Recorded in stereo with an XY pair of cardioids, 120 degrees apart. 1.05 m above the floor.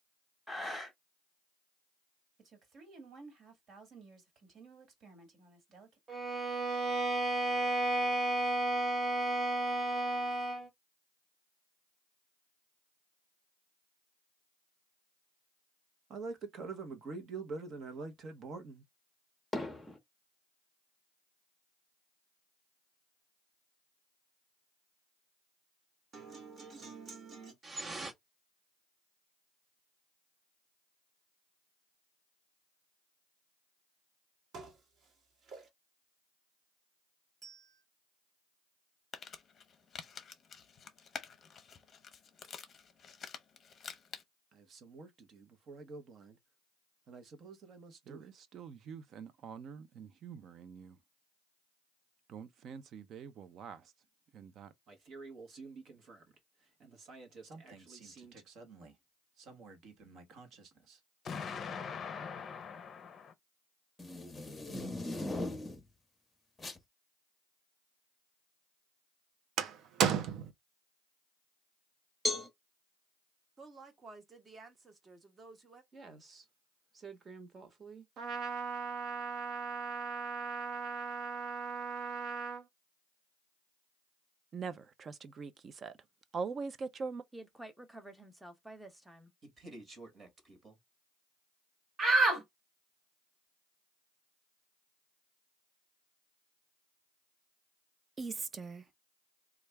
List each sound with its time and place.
0.5 s breathing: 10° left, 1.2 m
2.4 s a woman speaking: 50° right, 1.8 m
6.1 s a violin: 20° right, 1.3 m
16.1 s a man speaking: 55° right, 1.0 m
19.5 s hammering: 10° left, 0.8 m
26.1 s a guitar: 50° right, 1.6 m
27.6 s dripping: 45° right, 1.3 m
34.5 s dishes clattering: 50° right, 1.4 m
37.4 s a bell: 25° right, 1.4 m
39.1 s crumpling: 40° left, 0.7 m
44.5 s a man speaking: 50° right, 0.9 m
48.0 s a man speaking: 60° right, 0.6 m
54.9 s a man speaking: 60° right, 1.1 m
57.4 s a man speaking: 60° right, 1.4 m
61.2 s an explosion: 40° left, 0.6 m
64.0 s tape being pulled: 15° left, 0.9 m
69.6 s a door slam: 65° right, 0.6 m
72.2 s a cowbell: 10° right, 1.3 m
73.6 s a woman speaking: 30° right, 1.1 m
75.9 s a woman speaking: 30° right, 1.3 m
78.2 s a trumpet: 65° right, 1.0 m
84.5 s a woman speaking: 40° right, 0.5 m
87.3 s a woman speaking: 10° right, 0.9 m
89.4 s a man speaking: 40° right, 1.5 m
92.0 s a shout: 45° right, 1.6 m
98.2 s a woman speaking: 30° right, 0.6 m